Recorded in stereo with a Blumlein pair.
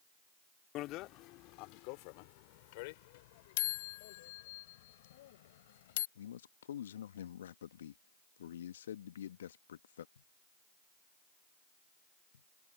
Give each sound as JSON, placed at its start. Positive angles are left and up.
{"t": 0.8, "sound": "a bicycle bell", "azimuth_deg": 35}
{"t": 6.2, "sound": "a man speaking", "azimuth_deg": 60}
{"t": 10.2, "sound": "a thud", "azimuth_deg": 65}